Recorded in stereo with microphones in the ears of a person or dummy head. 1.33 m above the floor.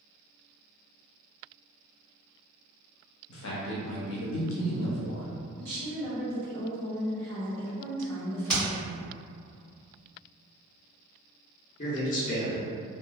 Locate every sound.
3.3 s a man speaking: 75° left (ahead or behind), 0.7 m
5.6 s a woman speaking: 70° right (ahead or behind), 1.3 m
8.5 s hammering: 5° left (ahead or behind), 1.6 m
11.8 s a man speaking: 40° left (ahead or behind), 0.7 m